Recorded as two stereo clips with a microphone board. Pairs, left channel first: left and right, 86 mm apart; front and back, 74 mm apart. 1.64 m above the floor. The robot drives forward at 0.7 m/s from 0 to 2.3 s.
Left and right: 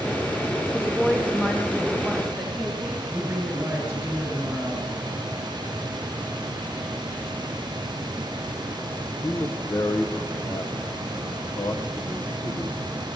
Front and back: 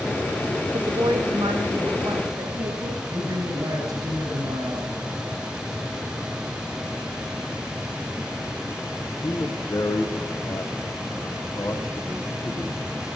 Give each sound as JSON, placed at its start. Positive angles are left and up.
{"t": 0.7, "sound": "a woman speaking", "azimuth_deg": 175, "distance_m": 0.5}
{"t": 3.1, "sound": "a woman speaking", "azimuth_deg": -165, "distance_m": 6.5}
{"t": 9.2, "sound": "a man speaking", "azimuth_deg": 40, "distance_m": 1.0}